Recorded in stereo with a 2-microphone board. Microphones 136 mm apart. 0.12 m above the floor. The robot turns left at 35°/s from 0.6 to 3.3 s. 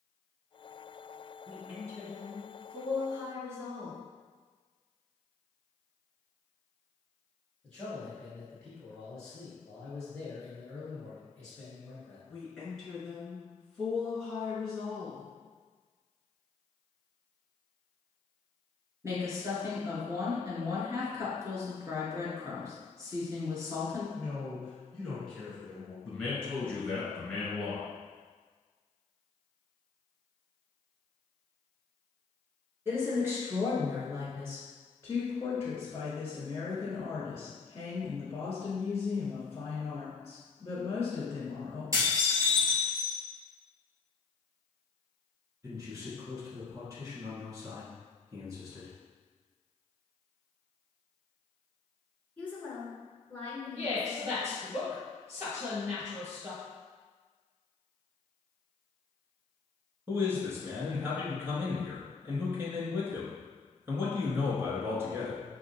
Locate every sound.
1.5 s a woman speaking: 20° right (ahead or behind), 1.3 m
7.6 s a man speaking: 5° left (ahead or behind), 1.5 m
12.3 s a woman speaking: 5° left (ahead or behind), 1.7 m
19.0 s a woman speaking: 20° right (ahead or behind), 1.4 m
24.1 s a man speaking: 5° left (ahead or behind), 1.7 m
26.1 s a man speaking: 10° left (ahead or behind), 1.4 m
32.9 s a woman speaking: 20° right (ahead or behind), 1.6 m
35.0 s a woman speaking: 20° left (ahead or behind), 1.1 m
41.9 s dishes clattering: 25° right (ahead or behind), 1.6 m
45.6 s a man speaking: 25° right (ahead or behind), 1.4 m
52.4 s a woman speaking: 10° left (ahead or behind), 1.1 m
53.8 s a woman speaking: 20° right (ahead or behind), 1.9 m
60.1 s a man speaking: 15° right (ahead or behind), 1.1 m